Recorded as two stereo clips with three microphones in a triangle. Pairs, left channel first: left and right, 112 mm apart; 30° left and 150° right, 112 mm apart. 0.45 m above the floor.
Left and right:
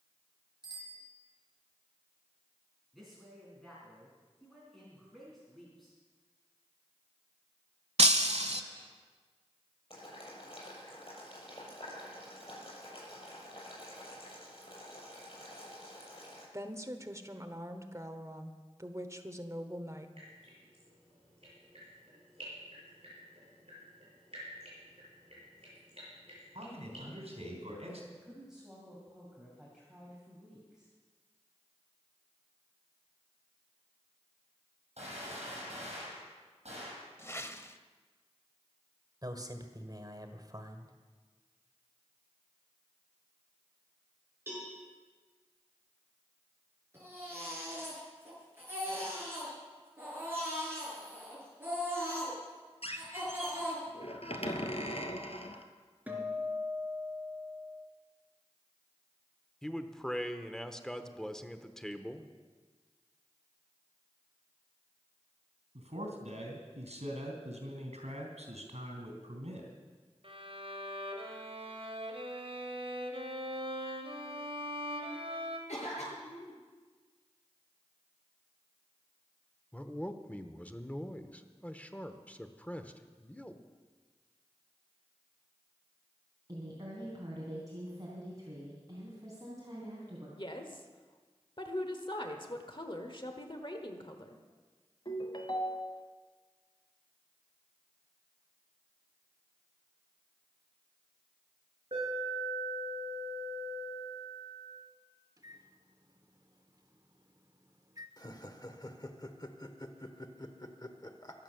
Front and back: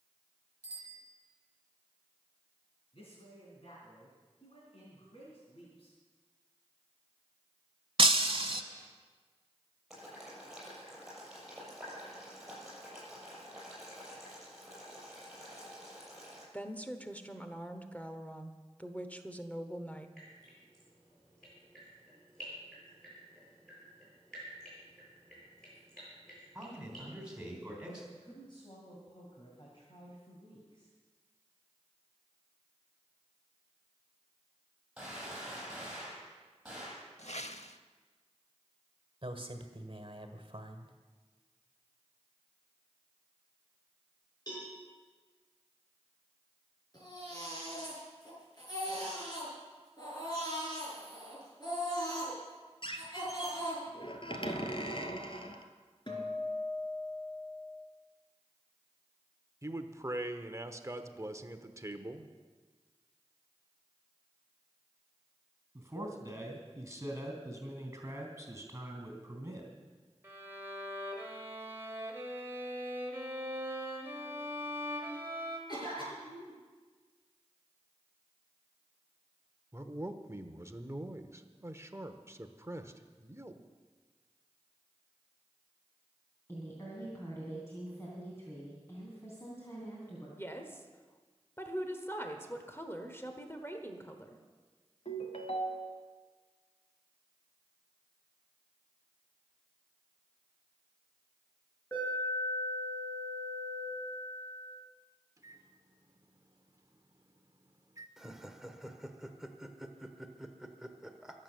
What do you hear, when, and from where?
0.6 s a bicycle bell: 40° left, 5 m
2.9 s a man speaking: straight ahead, 4 m
8.0 s breaking glass: 110° right, 0.8 m
9.9 s boiling: 125° left, 6.5 m
16.5 s a woman speaking: 40° right, 1.1 m
20.2 s dripping: 55° right, 9.5 m
26.6 s a man speaking: 70° right, 4 m
28.1 s a woman speaking: 5° right, 3 m
35.0 s a gunshot: 65° right, 6 m
37.2 s a whoosh: 25° left, 0.7 m
39.2 s a man speaking: 135° right, 1.6 m
44.5 s a cowbell: 20° right, 5.5 m
46.9 s a baby crying: 20° right, 5.5 m
52.8 s a squeak: 70° left, 1.5 m
56.1 s a guitar: 15° right, 3 m
59.6 s a man speaking: 175° left, 0.9 m
65.8 s a man speaking: 85° right, 3 m
70.2 s a violin: 85° right, 2 m
75.7 s a cough: 80° left, 8.5 m
79.7 s a man speaking: 160° left, 0.9 m
86.5 s a woman speaking: 35° right, 3 m
90.4 s a woman speaking: 90° left, 1.3 m
95.0 s a ringtone: 45° left, 1.1 m
101.9 s an alarm: 45° right, 7 m
105.4 s a microwave: 115° right, 1.0 m
108.2 s laughter: 125° left, 1.2 m